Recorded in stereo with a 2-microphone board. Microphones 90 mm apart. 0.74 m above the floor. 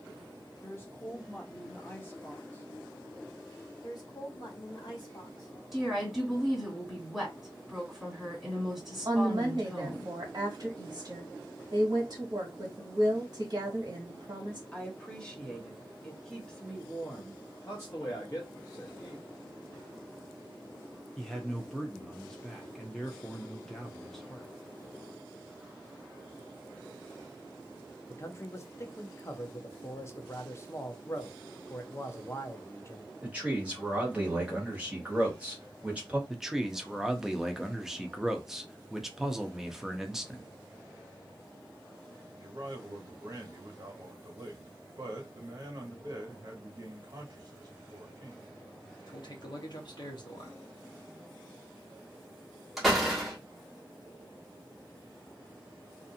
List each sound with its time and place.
0.6 s a woman speaking: 25° left (ahead or behind), 1.1 m
3.8 s a woman speaking: 50° left (ahead or behind), 1.7 m
5.7 s a woman speaking: 5° right (ahead or behind), 1.9 m
9.1 s a woman speaking: 45° right (ahead or behind), 1.5 m
14.7 s a woman speaking: 10° left (ahead or behind), 1.0 m
17.6 s a man speaking: 30° left (ahead or behind), 0.9 m
21.2 s a man speaking: 5° left (ahead or behind), 0.7 m
28.1 s a man speaking: 30° left (ahead or behind), 0.6 m
33.2 s a man speaking: 15° right (ahead or behind), 1.4 m
36.3 s a man speaking: 5° right (ahead or behind), 0.6 m
42.4 s a man speaking: 50° right (ahead or behind), 1.4 m
49.1 s a man speaking: 55° left (ahead or behind), 1.1 m
52.8 s a door slam: centre (ahead or behind), 1.3 m